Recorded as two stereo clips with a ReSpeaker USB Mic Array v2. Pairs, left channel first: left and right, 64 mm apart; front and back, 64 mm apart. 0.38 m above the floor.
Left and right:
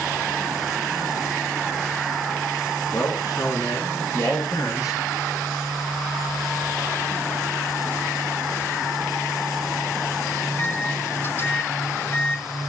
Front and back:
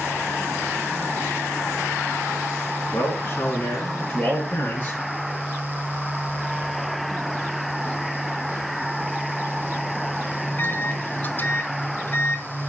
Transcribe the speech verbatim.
Well, it's not there. Yeah, come on.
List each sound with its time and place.
2.9 s a man speaking: 55° left, 5.5 m
10.4 s a microwave: 50° left, 1.3 m